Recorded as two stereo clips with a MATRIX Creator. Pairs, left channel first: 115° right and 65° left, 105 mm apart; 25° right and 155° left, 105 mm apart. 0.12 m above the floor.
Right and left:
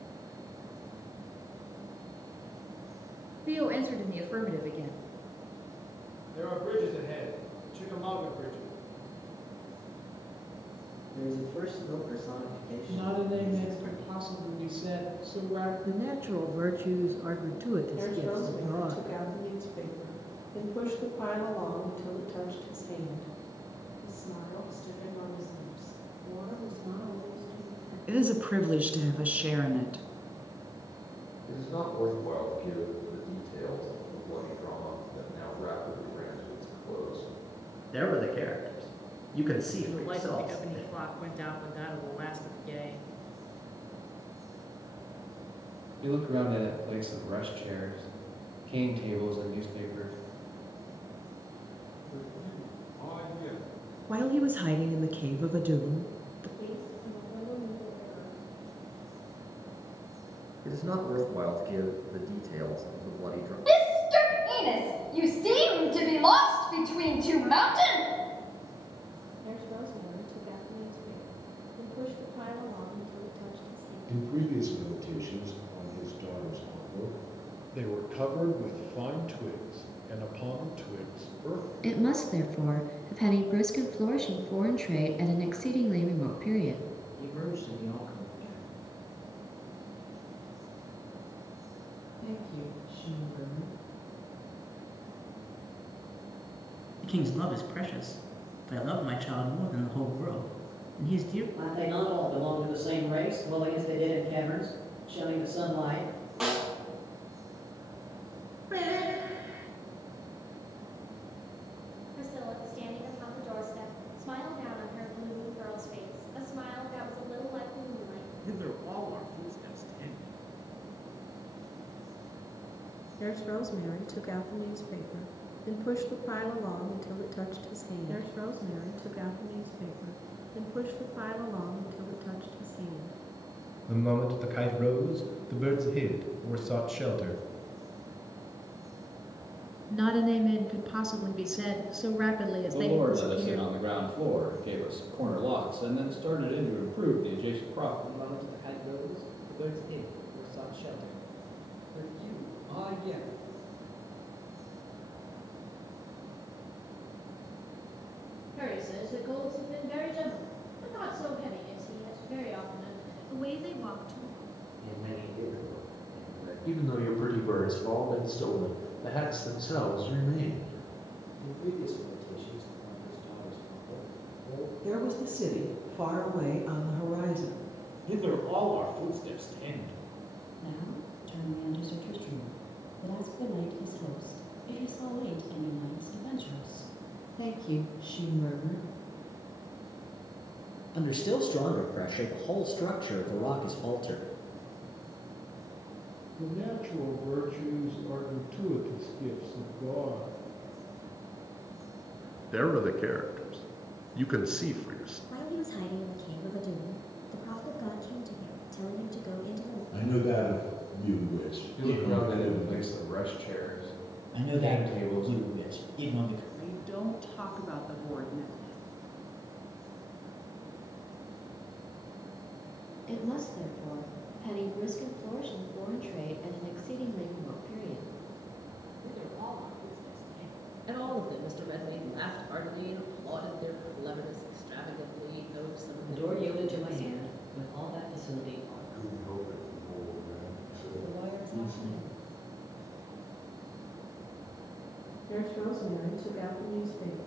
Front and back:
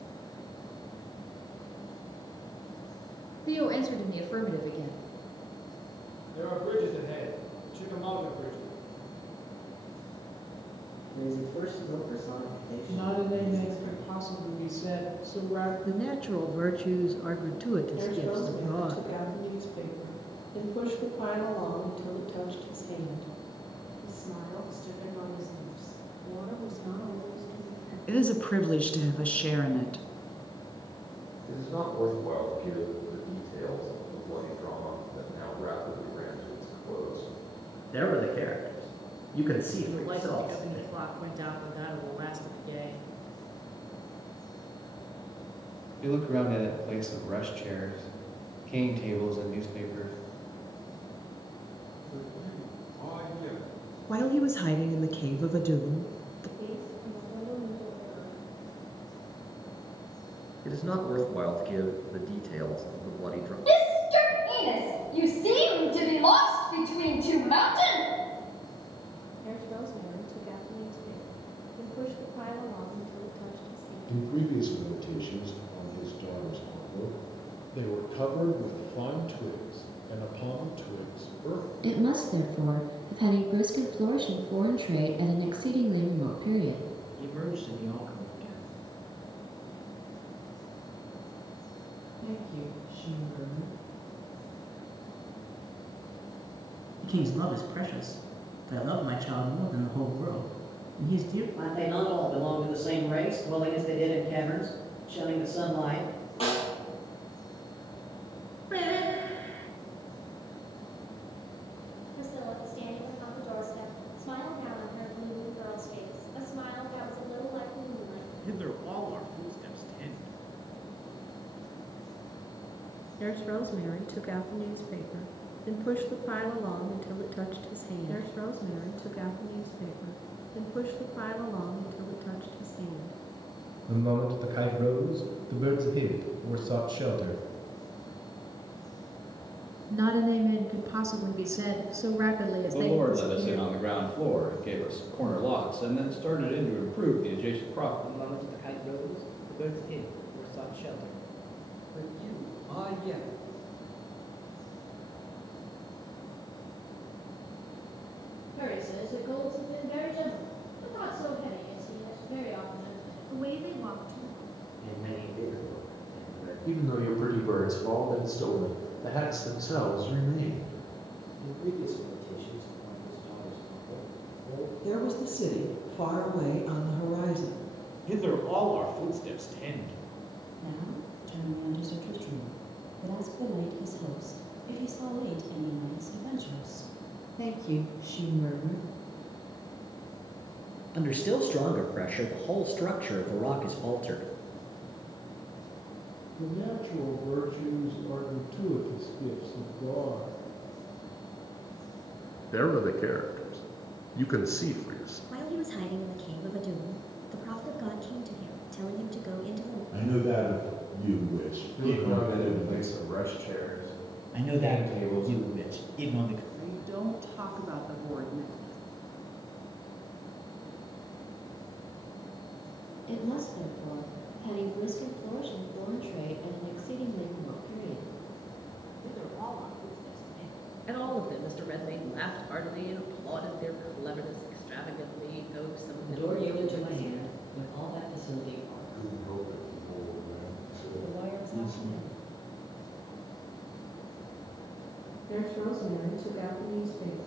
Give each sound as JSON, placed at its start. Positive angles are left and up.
{"t": 3.5, "sound": "a woman speaking", "azimuth_deg": 5, "distance_m": 1.6}
{"t": 6.3, "sound": "a man speaking", "azimuth_deg": -30, "distance_m": 4.5}
{"t": 11.1, "sound": "a man speaking", "azimuth_deg": -30, "distance_m": 4.5}
{"t": 12.9, "sound": "a woman speaking", "azimuth_deg": 40, "distance_m": 3.5}
{"t": 15.8, "sound": "a man speaking", "azimuth_deg": 45, "distance_m": 1.2}
{"t": 18.0, "sound": "a woman speaking", "azimuth_deg": -45, "distance_m": 3.5}
{"t": 24.0, "sound": "a woman speaking", "azimuth_deg": -115, "distance_m": 5.0}
{"t": 26.2, "sound": "a woman speaking", "azimuth_deg": 70, "distance_m": 2.5}
{"t": 28.1, "sound": "a woman speaking", "azimuth_deg": 25, "distance_m": 1.1}
{"t": 31.5, "sound": "a man speaking", "azimuth_deg": -85, "distance_m": 5.5}
{"t": 37.9, "sound": "a man speaking", "azimuth_deg": -30, "distance_m": 1.7}
{"t": 39.8, "sound": "a man speaking", "azimuth_deg": 175, "distance_m": 1.5}
{"t": 46.0, "sound": "a man speaking", "azimuth_deg": 60, "distance_m": 2.5}
{"t": 52.1, "sound": "a man speaking", "azimuth_deg": -75, "distance_m": 5.5}
{"t": 54.1, "sound": "a woman speaking", "azimuth_deg": 15, "distance_m": 1.3}
{"t": 56.6, "sound": "a woman speaking", "azimuth_deg": -140, "distance_m": 3.0}
{"t": 60.6, "sound": "a man speaking", "azimuth_deg": 55, "distance_m": 1.5}
{"t": 63.7, "sound": "a shout", "azimuth_deg": -25, "distance_m": 3.5}
{"t": 69.4, "sound": "a woman speaking", "azimuth_deg": 45, "distance_m": 3.0}
{"t": 74.1, "sound": "a man speaking", "azimuth_deg": 10, "distance_m": 3.0}
{"t": 77.7, "sound": "a man speaking", "azimuth_deg": -15, "distance_m": 2.5}
{"t": 81.8, "sound": "a woman speaking", "azimuth_deg": 165, "distance_m": 1.7}
{"t": 87.2, "sound": "a man speaking", "azimuth_deg": -125, "distance_m": 1.9}
{"t": 92.2, "sound": "a woman speaking", "azimuth_deg": -140, "distance_m": 4.5}
{"t": 97.0, "sound": "a man speaking", "azimuth_deg": 160, "distance_m": 2.0}
{"t": 101.5, "sound": "a man speaking", "azimuth_deg": 55, "distance_m": 3.5}
{"t": 106.4, "sound": "a snare drum", "azimuth_deg": -20, "distance_m": 4.0}
{"t": 108.7, "sound": "singing", "azimuth_deg": 30, "distance_m": 1.8}
{"t": 112.2, "sound": "a woman speaking", "azimuth_deg": -15, "distance_m": 3.5}
{"t": 118.4, "sound": "a man speaking", "azimuth_deg": 95, "distance_m": 1.3}
{"t": 123.2, "sound": "a woman speaking", "azimuth_deg": -80, "distance_m": 1.2}
{"t": 128.1, "sound": "a woman speaking", "azimuth_deg": 15, "distance_m": 1.1}
{"t": 133.9, "sound": "a man speaking", "azimuth_deg": 155, "distance_m": 1.8}
{"t": 139.9, "sound": "a woman speaking", "azimuth_deg": 145, "distance_m": 1.2}
{"t": 142.7, "sound": "a man speaking", "azimuth_deg": 55, "distance_m": 2.5}
{"t": 148.0, "sound": "a man speaking", "azimuth_deg": 45, "distance_m": 2.5}
{"t": 151.9, "sound": "a man speaking", "azimuth_deg": 65, "distance_m": 4.0}
{"t": 158.6, "sound": "a woman speaking", "azimuth_deg": -25, "distance_m": 2.5}
{"t": 163.3, "sound": "a woman speaking", "azimuth_deg": 160, "distance_m": 1.5}
{"t": 164.8, "sound": "a man speaking", "azimuth_deg": 60, "distance_m": 3.5}
{"t": 166.7, "sound": "a man speaking", "azimuth_deg": -75, "distance_m": 3.5}
{"t": 171.4, "sound": "a man speaking", "azimuth_deg": -90, "distance_m": 5.5}
{"t": 174.8, "sound": "a woman speaking", "azimuth_deg": -5, "distance_m": 3.5}
{"t": 178.1, "sound": "a man speaking", "azimuth_deg": 65, "distance_m": 3.5}
{"t": 180.6, "sound": "a woman speaking", "azimuth_deg": -145, "distance_m": 3.0}
{"t": 187.4, "sound": "a woman speaking", "azimuth_deg": -80, "distance_m": 2.5}
{"t": 190.9, "sound": "a man speaking", "azimuth_deg": -95, "distance_m": 2.0}
{"t": 196.4, "sound": "a man speaking", "azimuth_deg": -15, "distance_m": 2.5}
{"t": 202.5, "sound": "a man speaking", "azimuth_deg": -10, "distance_m": 1.3}
{"t": 205.3, "sound": "a woman speaking", "azimuth_deg": -110, "distance_m": 1.7}
{"t": 209.9, "sound": "a man speaking", "azimuth_deg": -140, "distance_m": 5.0}
{"t": 211.8, "sound": "a man speaking", "azimuth_deg": -85, "distance_m": 3.0}
{"t": 214.3, "sound": "a man speaking", "azimuth_deg": 85, "distance_m": 2.5}
{"t": 216.5, "sound": "a woman speaking", "azimuth_deg": 180, "distance_m": 1.5}
{"t": 223.1, "sound": "a woman speaking", "azimuth_deg": -35, "distance_m": 2.5}
{"t": 229.0, "sound": "a man speaking", "azimuth_deg": 60, "distance_m": 4.0}
{"t": 230.9, "sound": "a woman speaking", "azimuth_deg": 50, "distance_m": 2.0}
{"t": 236.1, "sound": "a man speaking", "azimuth_deg": -20, "distance_m": 3.0}
{"t": 238.7, "sound": "a man speaking", "azimuth_deg": -45, "distance_m": 5.0}
{"t": 240.9, "sound": "a woman speaking", "azimuth_deg": 80, "distance_m": 2.5}
{"t": 245.3, "sound": "a woman speaking", "azimuth_deg": -70, "distance_m": 2.5}